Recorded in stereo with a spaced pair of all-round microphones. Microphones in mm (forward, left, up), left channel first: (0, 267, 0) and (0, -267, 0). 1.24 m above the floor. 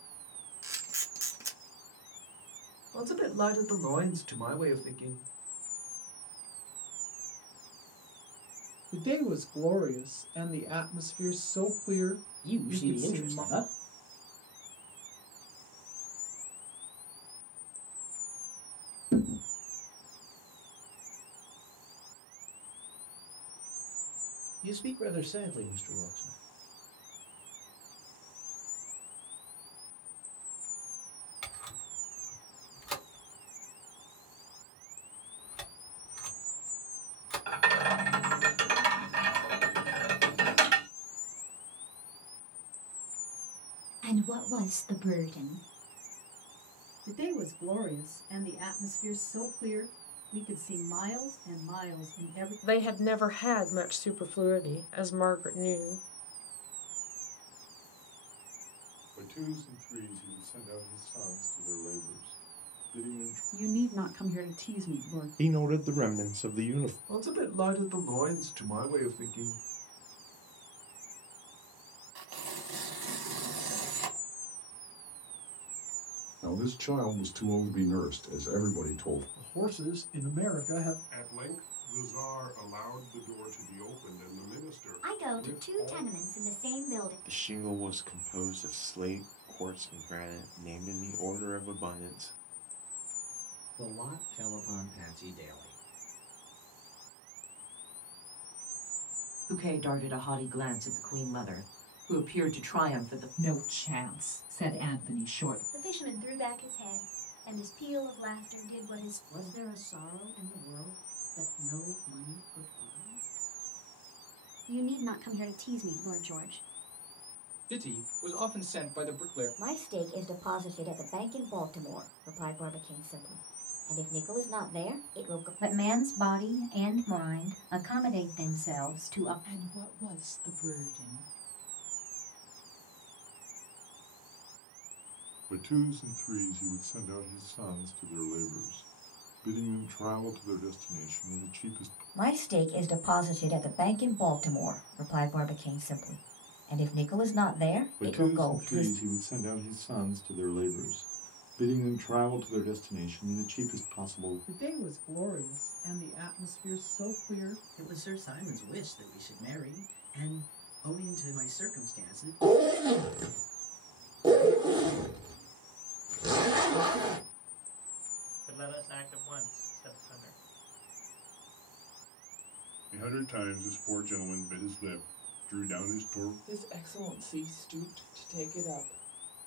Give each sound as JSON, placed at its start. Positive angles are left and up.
{"t": 0.6, "sound": "a camera shutter", "side_deg": -5, "distance_m": 0.7}
{"t": 2.9, "sound": "a man speaking", "side_deg": -45, "distance_m": 1.0}
{"t": 8.9, "sound": "a woman speaking", "side_deg": -10, "distance_m": 1.0}
{"t": 12.4, "sound": "a man speaking", "side_deg": 15, "distance_m": 0.8}
{"t": 19.1, "sound": "a thud", "side_deg": -20, "distance_m": 2.5}
{"t": 24.6, "sound": "a man speaking", "side_deg": -60, "distance_m": 0.9}
{"t": 31.4, "sound": "a camera shutter", "side_deg": 0, "distance_m": 1.3}
{"t": 37.5, "sound": "a rattle", "side_deg": -50, "distance_m": 0.6}
{"t": 44.0, "sound": "a woman speaking", "side_deg": -25, "distance_m": 1.1}
{"t": 47.1, "sound": "a woman speaking", "side_deg": -40, "distance_m": 0.9}
{"t": 52.6, "sound": "a woman speaking", "side_deg": 80, "distance_m": 0.5}
{"t": 59.2, "sound": "a man speaking", "side_deg": -15, "distance_m": 1.9}
{"t": 63.5, "sound": "a woman speaking", "side_deg": -5, "distance_m": 0.8}
{"t": 65.4, "sound": "a man speaking", "side_deg": -15, "distance_m": 0.5}
{"t": 67.1, "sound": "a man speaking", "side_deg": -45, "distance_m": 1.1}
{"t": 72.2, "sound": "tearing paper", "side_deg": -45, "distance_m": 0.5}
{"t": 76.4, "sound": "a man speaking", "side_deg": -5, "distance_m": 1.6}
{"t": 79.4, "sound": "a man speaking", "side_deg": -30, "distance_m": 0.9}
{"t": 81.1, "sound": "a man speaking", "side_deg": -35, "distance_m": 1.6}
{"t": 85.0, "sound": "a woman speaking", "side_deg": -40, "distance_m": 1.8}
{"t": 87.2, "sound": "a man speaking", "side_deg": -15, "distance_m": 0.6}
{"t": 93.8, "sound": "a man speaking", "side_deg": -15, "distance_m": 1.3}
{"t": 99.5, "sound": "a woman speaking", "side_deg": -25, "distance_m": 1.6}
{"t": 103.4, "sound": "a woman speaking", "side_deg": -15, "distance_m": 2.5}
{"t": 105.7, "sound": "a woman speaking", "side_deg": 45, "distance_m": 0.9}
{"t": 109.3, "sound": "a woman speaking", "side_deg": -20, "distance_m": 2.0}
{"t": 114.7, "sound": "a woman speaking", "side_deg": -40, "distance_m": 0.6}
{"t": 117.7, "sound": "a man speaking", "side_deg": -10, "distance_m": 1.4}
{"t": 119.6, "sound": "a woman speaking", "side_deg": -10, "distance_m": 0.9}
{"t": 125.6, "sound": "a woman speaking", "side_deg": -50, "distance_m": 1.3}
{"t": 129.4, "sound": "a woman speaking", "side_deg": -45, "distance_m": 1.7}
{"t": 135.5, "sound": "a man speaking", "side_deg": -35, "distance_m": 0.7}
{"t": 142.2, "sound": "a woman speaking", "side_deg": 75, "distance_m": 1.0}
{"t": 148.0, "sound": "a man speaking", "side_deg": -15, "distance_m": 1.1}
{"t": 154.5, "sound": "a woman speaking", "side_deg": -20, "distance_m": 2.0}
{"t": 157.8, "sound": "a man speaking", "side_deg": -25, "distance_m": 2.5}
{"t": 162.4, "sound": "a zipper", "side_deg": -10, "distance_m": 0.8}
{"t": 168.5, "sound": "a man speaking", "side_deg": 5, "distance_m": 1.7}
{"t": 172.9, "sound": "a man speaking", "side_deg": -5, "distance_m": 1.0}
{"t": 176.5, "sound": "a woman speaking", "side_deg": -10, "distance_m": 1.9}